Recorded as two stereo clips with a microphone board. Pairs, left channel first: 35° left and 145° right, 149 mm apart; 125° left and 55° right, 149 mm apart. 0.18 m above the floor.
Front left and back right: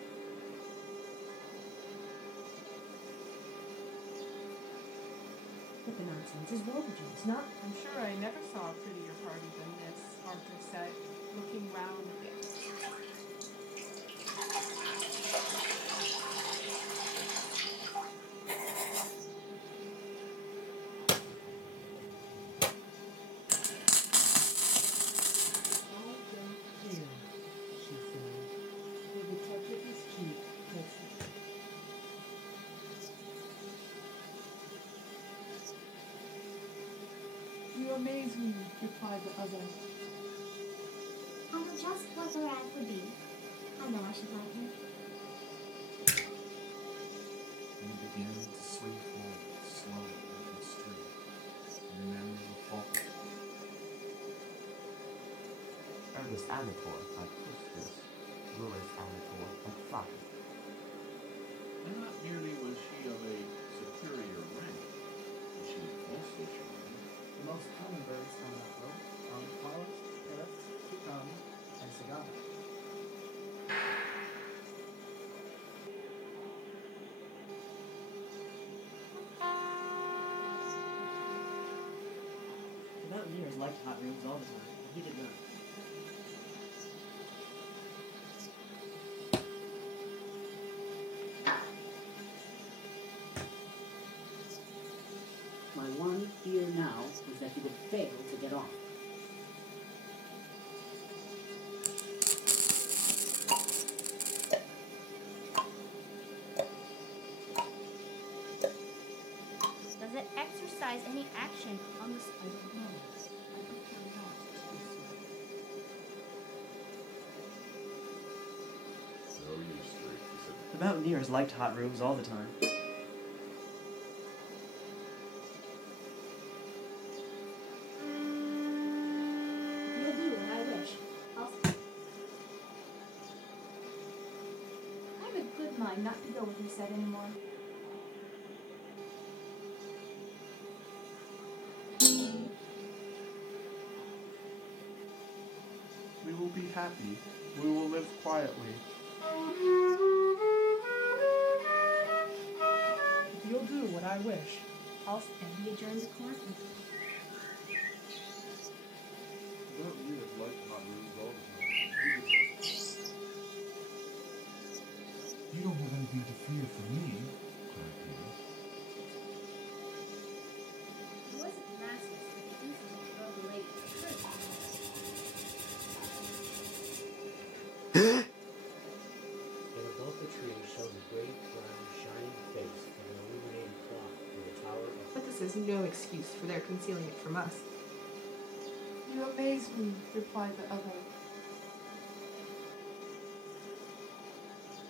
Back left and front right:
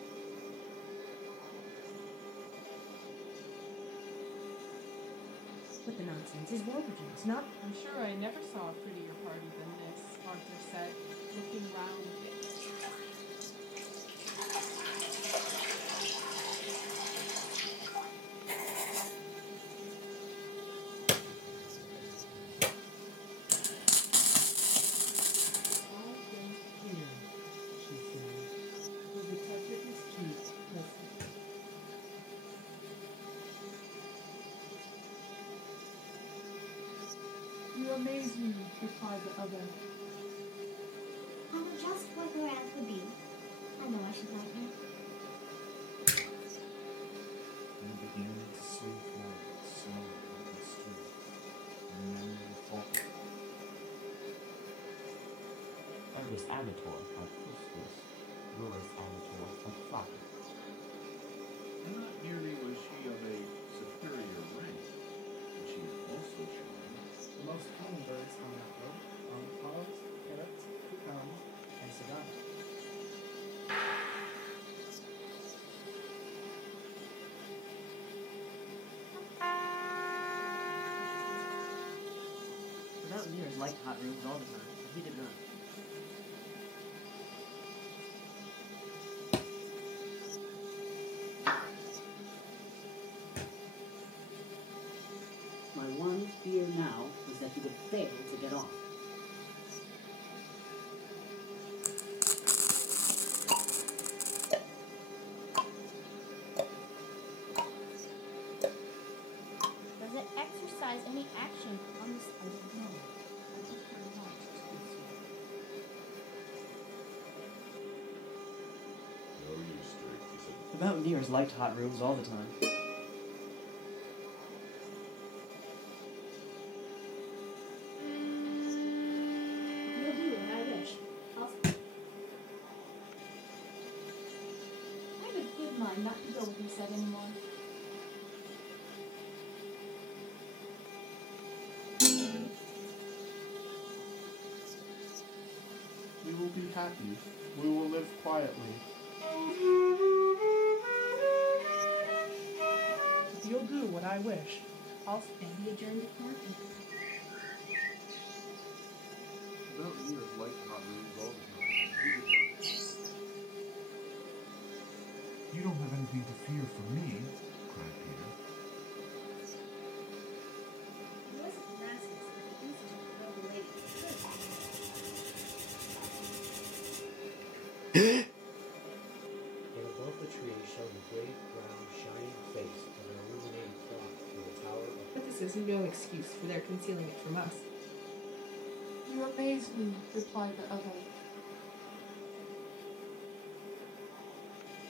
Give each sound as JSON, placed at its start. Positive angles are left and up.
{"t": 5.9, "sound": "a woman speaking", "azimuth_deg": 65, "distance_m": 1.3}
{"t": 7.6, "sound": "a woman speaking", "azimuth_deg": -30, "distance_m": 2.0}
{"t": 12.4, "sound": "dripping", "azimuth_deg": 85, "distance_m": 3.0}
{"t": 18.5, "sound": "writing", "azimuth_deg": 80, "distance_m": 3.5}
{"t": 21.1, "sound": "hammering", "azimuth_deg": -25, "distance_m": 2.5}
{"t": 23.5, "sound": "frying", "azimuth_deg": -60, "distance_m": 1.6}
{"t": 25.9, "sound": "a woman speaking", "azimuth_deg": 60, "distance_m": 3.0}
{"t": 31.2, "sound": "a thud", "azimuth_deg": 120, "distance_m": 3.0}
{"t": 37.7, "sound": "a woman speaking", "azimuth_deg": 80, "distance_m": 2.0}
{"t": 41.5, "sound": "a woman speaking", "azimuth_deg": 90, "distance_m": 2.5}
{"t": 46.1, "sound": "a splash", "azimuth_deg": -5, "distance_m": 1.2}
{"t": 47.8, "sound": "a man speaking", "azimuth_deg": 125, "distance_m": 3.0}
{"t": 52.9, "sound": "a finger snap", "azimuth_deg": 165, "distance_m": 1.0}
{"t": 56.1, "sound": "a woman speaking", "azimuth_deg": 150, "distance_m": 1.9}
{"t": 61.8, "sound": "a man speaking", "azimuth_deg": 80, "distance_m": 3.0}
{"t": 67.4, "sound": "a man speaking", "azimuth_deg": 95, "distance_m": 3.0}
{"t": 73.7, "sound": "a gunshot", "azimuth_deg": 30, "distance_m": 1.9}
{"t": 79.2, "sound": "a trumpet", "azimuth_deg": -170, "distance_m": 1.2}
{"t": 83.0, "sound": "a man speaking", "azimuth_deg": 45, "distance_m": 2.0}
{"t": 89.3, "sound": "a thud", "azimuth_deg": 80, "distance_m": 1.1}
{"t": 91.5, "sound": "a clap", "azimuth_deg": 20, "distance_m": 2.5}
{"t": 93.4, "sound": "a thud", "azimuth_deg": 120, "distance_m": 3.0}
{"t": 95.7, "sound": "a man speaking", "azimuth_deg": 80, "distance_m": 3.5}
{"t": 101.8, "sound": "frying", "azimuth_deg": -165, "distance_m": 0.5}
{"t": 103.5, "sound": "ticking", "azimuth_deg": -105, "distance_m": 0.7}
{"t": 110.0, "sound": "a woman speaking", "azimuth_deg": 130, "distance_m": 1.1}
{"t": 112.4, "sound": "a woman speaking", "azimuth_deg": -5, "distance_m": 2.5}
{"t": 119.4, "sound": "a man speaking", "azimuth_deg": 90, "distance_m": 3.5}
{"t": 120.7, "sound": "a man speaking", "azimuth_deg": 130, "distance_m": 1.6}
{"t": 122.6, "sound": "a guitar", "azimuth_deg": 75, "distance_m": 3.5}
{"t": 128.0, "sound": "a violin", "azimuth_deg": 140, "distance_m": 0.7}
{"t": 129.9, "sound": "a woman speaking", "azimuth_deg": 90, "distance_m": 3.5}
{"t": 131.6, "sound": "a thud", "azimuth_deg": 130, "distance_m": 2.5}
{"t": 135.2, "sound": "a woman speaking", "azimuth_deg": 145, "distance_m": 1.7}
{"t": 142.0, "sound": "a clunk", "azimuth_deg": 25, "distance_m": 0.6}
{"t": 146.2, "sound": "a man speaking", "azimuth_deg": 150, "distance_m": 1.5}
{"t": 149.2, "sound": "a flute", "azimuth_deg": -25, "distance_m": 2.5}
{"t": 153.3, "sound": "a woman speaking", "azimuth_deg": 5, "distance_m": 1.1}
{"t": 155.4, "sound": "a woman speaking", "azimuth_deg": 125, "distance_m": 3.0}
{"t": 156.9, "sound": "a bird", "azimuth_deg": 5, "distance_m": 1.2}
{"t": 159.7, "sound": "a man speaking", "azimuth_deg": 55, "distance_m": 2.0}
{"t": 161.6, "sound": "a bird", "azimuth_deg": -55, "distance_m": 0.5}
{"t": 165.5, "sound": "a man speaking", "azimuth_deg": -165, "distance_m": 1.5}
{"t": 171.3, "sound": "a woman speaking", "azimuth_deg": 120, "distance_m": 3.5}
{"t": 173.8, "sound": "cutlery clinking", "azimuth_deg": -95, "distance_m": 1.9}
{"t": 177.9, "sound": "a gasp", "azimuth_deg": -35, "distance_m": 0.6}
{"t": 179.7, "sound": "a man speaking", "azimuth_deg": 75, "distance_m": 3.5}
{"t": 185.2, "sound": "a woman speaking", "azimuth_deg": -50, "distance_m": 2.0}
{"t": 189.1, "sound": "a woman speaking", "azimuth_deg": 160, "distance_m": 1.7}